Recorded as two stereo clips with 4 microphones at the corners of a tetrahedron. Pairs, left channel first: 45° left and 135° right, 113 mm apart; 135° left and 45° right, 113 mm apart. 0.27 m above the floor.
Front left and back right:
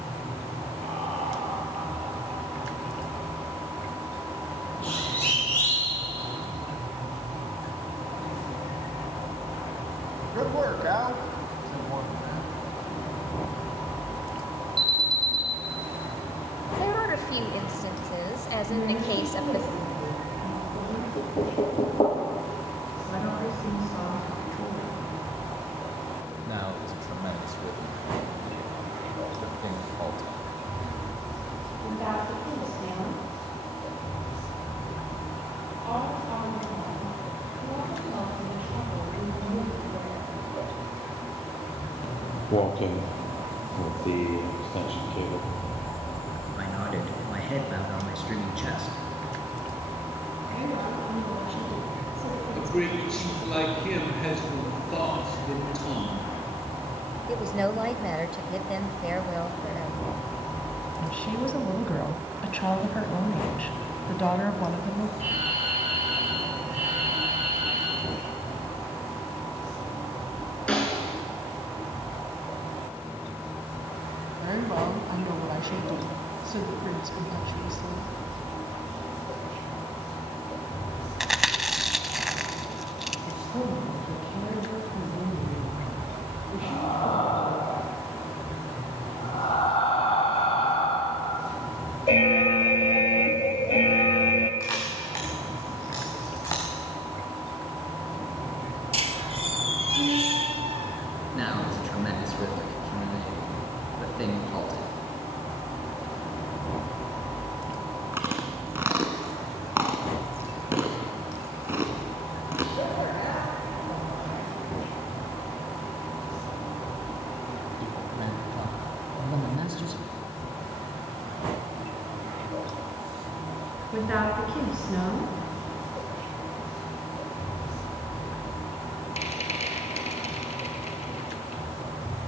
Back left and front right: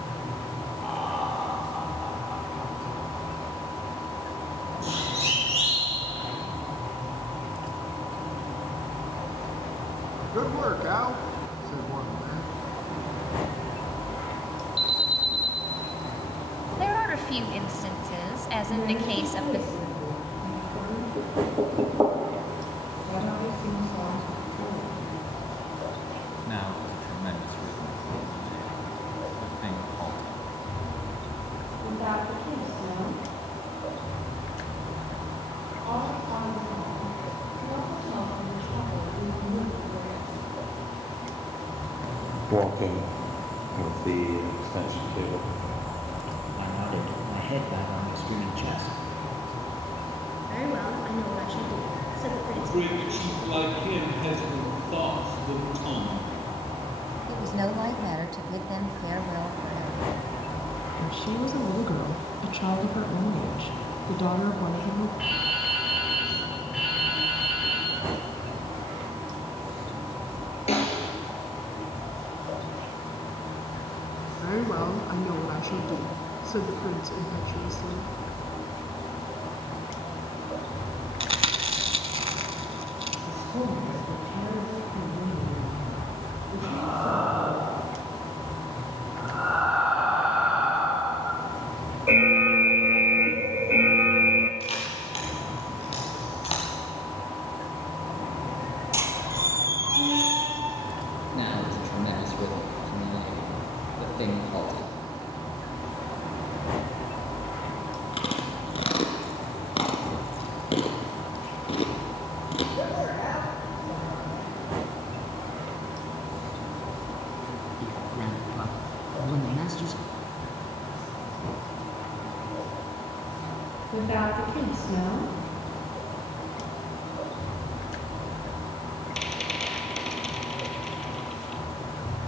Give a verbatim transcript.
Good work, Al. There are a few instances, as in the case of the now is a tremendous rhythm the thing halting. Without the kiss now. All on the hand. Walk along the trouble in the movement. Walking with the extension cable. I nodded, my head bowed on my streaming chest. Very well, I know what I shall do, said the prince. A great chief like him has good thoughts, good tongue. It was no light matter to bid them farewell forever. And she was a little girl, a child of her own age, the daughter of one of the most... Very well, I know what I shall do, said the prince impetuously. Now is a tremendous rhythm communicating. The thing halted. Dear grandpa, when the masters... Without the kiss, no?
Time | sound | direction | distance
0.8 | laughter | 140° right | 4.5 m
4.8 | a siren | 30° right | 8 m
10.3 | a man speaking | 90° right | 1.6 m
14.8 | an alarm | straight behind | 4.5 m
16.8 | a woman speaking | 45° left | 1.0 m
18.7 | a woman speaking | 115° right | 8 m
21.1 | knocking | 5° left | 6 m
23.1 | a woman speaking | 105° left | 5 m
26.5 | a man speaking | 165° right | 1.3 m
31.8 | a woman speaking | 65° right | 7 m
35.9 | a woman speaking | 60° right | 9.5 m
42.0 | footsteps | 15° left | 2 m
46.5 | a man speaking | 50° right | 4 m
50.5 | a woman speaking | 135° right | 4 m
52.5 | a man speaking | 40° right | 6.5 m
57.3 | a woman speaking | 55° right | 1.2 m
61.0 | a woman speaking | 120° left | 1.7 m
65.2 | dripping | 130° right | 7.5 m
70.7 | a snare drum | 125° left | 5 m
74.4 | a woman speaking | 175° right | 1.7 m
81.2 | chewing | 50° right | 0.9 m
83.3 | a woman speaking | 55° right | 7.5 m
86.6 | breathing | 35° left | 3 m
92.1 | an alarm | 20° left | 1.2 m
94.6 | a camera shutter | 105° left | 4.5 m
98.9 | a squeak | 110° right | 0.9 m
101.3 | a man speaking | 140° left | 4 m
108.1 | chewing | 160° left | 2.0 m
112.8 | a man speaking | 85° left | 5.5 m
117.8 | a man speaking | 140° right | 2 m
123.9 | a woman speaking | 145° left | 4.5 m
129.2 | a rattle | 50° left | 1.8 m